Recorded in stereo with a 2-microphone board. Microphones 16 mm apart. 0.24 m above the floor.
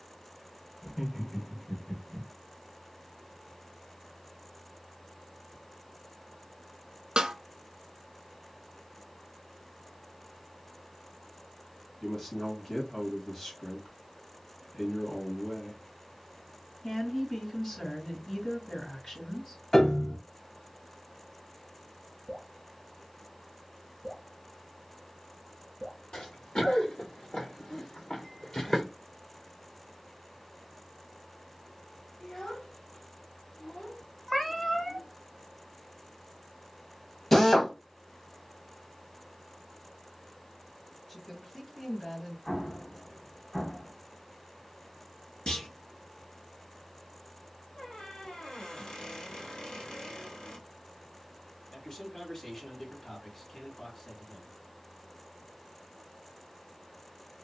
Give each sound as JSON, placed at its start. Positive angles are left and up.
{"t": 0.8, "sound": "laughter", "side_deg": -10, "distance_m": 1.0}
{"t": 7.2, "sound": "a snare drum", "side_deg": -70, "distance_m": 0.6}
{"t": 12.0, "sound": "a man speaking", "side_deg": 30, "distance_m": 1.5}
{"t": 16.8, "sound": "a woman speaking", "side_deg": 45, "distance_m": 2.0}
{"t": 19.7, "sound": "a piano", "side_deg": 35, "distance_m": 0.7}
{"t": 22.3, "sound": "dripping", "side_deg": -50, "distance_m": 0.5}
{"t": 26.1, "sound": "running footsteps", "side_deg": 85, "distance_m": 1.6}
{"t": 32.2, "sound": "a child speaking", "side_deg": 55, "distance_m": 1.4}
{"t": 34.3, "sound": "a cat meowing", "side_deg": 10, "distance_m": 1.0}
{"t": 37.3, "sound": "a drill", "side_deg": 25, "distance_m": 1.0}
{"t": 41.1, "sound": "a woman speaking", "side_deg": 15, "distance_m": 1.2}
{"t": 42.5, "sound": "an explosion", "side_deg": 10, "distance_m": 0.8}
{"t": 45.5, "sound": "a clunk", "side_deg": 65, "distance_m": 1.2}
{"t": 47.8, "sound": "a squeak", "side_deg": 80, "distance_m": 1.1}
{"t": 51.7, "sound": "a man speaking", "side_deg": 35, "distance_m": 1.8}